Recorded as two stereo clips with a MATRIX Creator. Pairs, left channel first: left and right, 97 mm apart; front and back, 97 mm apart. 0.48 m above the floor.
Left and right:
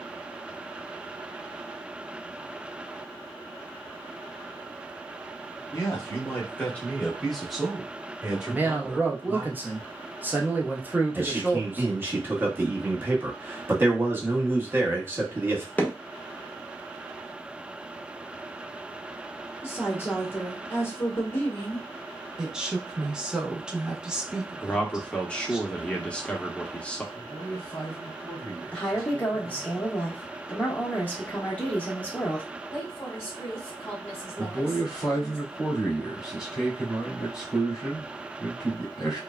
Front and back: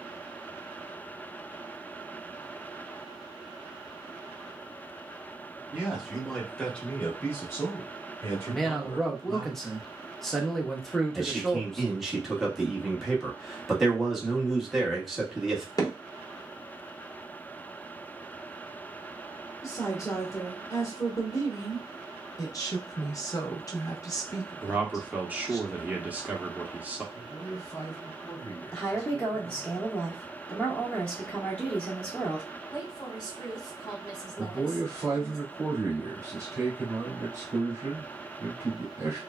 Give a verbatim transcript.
Yes, you might fetch me a piece of soap. The man on the rug, Wilkinson, suddenly went through to As the she shoulders. came in, she took up the evening paper, but there was no news there except to the effect. Besides, Arthur, as for believing, it shook me so to have to speak. Robert felt sure that he had discovered what he saw. The higher we go in the scale of life, the more onerous become our duties in this world. Late former Spruce called Missus Lennox. A boy of five and a quarter years is taken on an excursion into the Esh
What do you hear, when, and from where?
5.7 s a man speaking: 115° left, 1.1 m; by 9.5 s 25° right, 1.7 m
8.5 s a man speaking: 80° right, 0.7 m
11.2 s a man speaking: 95° right, 0.9 m
15.8 s hammering: 25° left, 0.9 m
19.6 s a woman speaking: 35° left, 1.0 m
22.4 s a woman speaking: 10° right, 0.8 m
24.6 s a man speaking: 145° left, 0.7 m
27.1 s a man speaking: 35° left, 1.7 m
28.7 s a woman speaking: 50° left, 0.8 m
32.7 s a woman speaking: 35° left, 1.5 m
34.4 s a man speaking: 175° right, 1.4 m